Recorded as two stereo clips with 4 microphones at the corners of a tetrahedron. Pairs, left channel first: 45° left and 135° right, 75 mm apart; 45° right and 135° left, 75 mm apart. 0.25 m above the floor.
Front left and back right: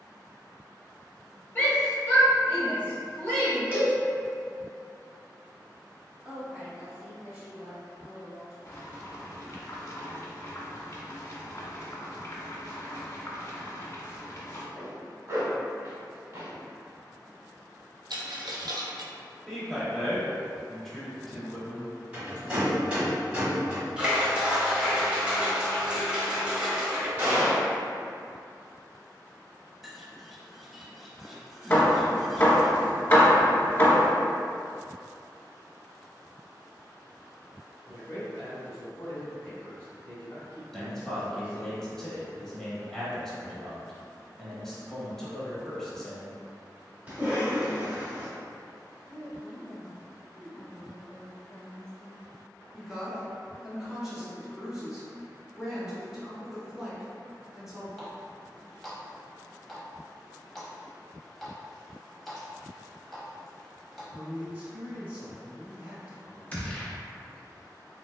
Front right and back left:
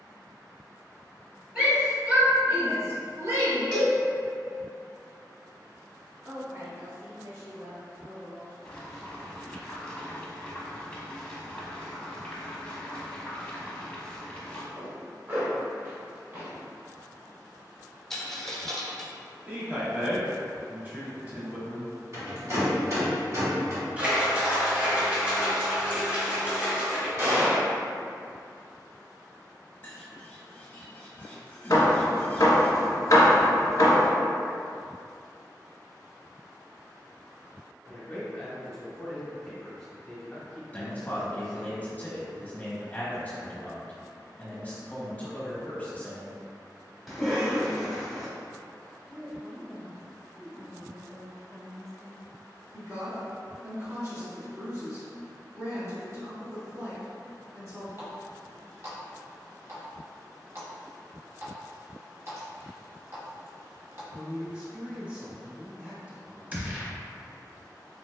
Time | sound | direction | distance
1.6 | a shout | 70° left | 1.4 m
3.7 | a cowbell | 115° right | 1.5 m
6.2 | a woman speaking | 170° left | 2.0 m
8.7 | boiling | 20° left | 0.7 m
14.8 | a zipper | 175° right | 1.2 m
18.1 | a dropped coin | 130° right | 0.7 m
19.5 | a man speaking | 125° left | 1.0 m
22.1 | a rattle | 160° left | 1.5 m
24.0 | a splash | 175° left | 1.0 m
27.2 | a gunshot | 170° left | 1.4 m
29.8 | a bird | 50° right | 0.7 m
31.7 | hammering | 15° right | 0.6 m
37.9 | a man speaking | 25° left | 1.0 m
40.7 | a man speaking | 30° right | 1.0 m
47.1 | a cough | 150° right | 1.1 m
49.1 | a woman speaking | 45° left | 1.1 m
52.7 | a woman speaking | 145° left | 1.8 m
58.0 | a running tap | 135° left | 1.0 m
64.1 | a man speaking | 175° right | 1.1 m
66.5 | a gunshot | 100° left | 0.8 m